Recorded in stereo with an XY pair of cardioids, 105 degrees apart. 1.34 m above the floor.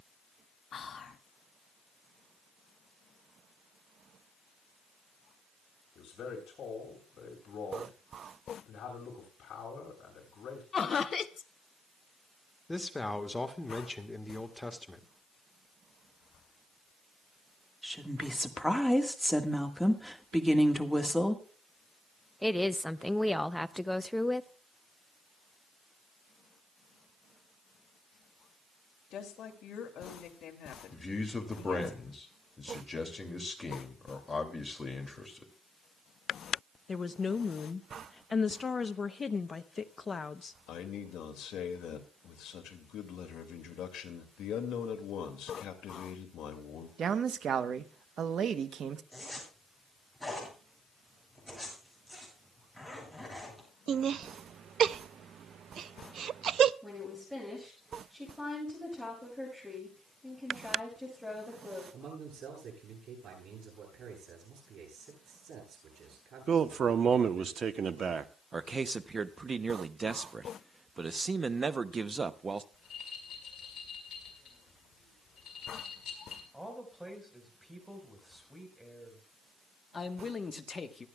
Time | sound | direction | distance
0.7 | whispering | 45° left | 0.8 m
6.0 | a man speaking | 55° left | 7.5 m
10.7 | laughter | 40° left | 0.8 m
12.7 | a man speaking | 10° left | 1.6 m
17.8 | a woman speaking | straight ahead | 1.7 m
22.4 | a woman speaking | 5° left | 0.7 m
29.1 | a woman speaking | 60° left | 2.5 m
30.9 | a man speaking | 25° left | 2.5 m
36.9 | a woman speaking | 35° left | 0.8 m
40.7 | a man speaking | 65° left | 2.5 m
47.0 | a man speaking | 55° right | 1.0 m
49.1 | a zipper | 10° left | 8.5 m
53.9 | laughter | 55° right | 0.5 m
56.8 | a woman speaking | straight ahead | 8 m
61.9 | a man speaking | 65° right | 9.5 m
66.5 | a man speaking | 50° right | 0.9 m
68.5 | a man speaking | 35° right | 0.8 m
72.7 | a rattle | 55° left | 5 m
76.5 | a man speaking | 10° right | 5 m
79.9 | a man speaking | 35° left | 1.3 m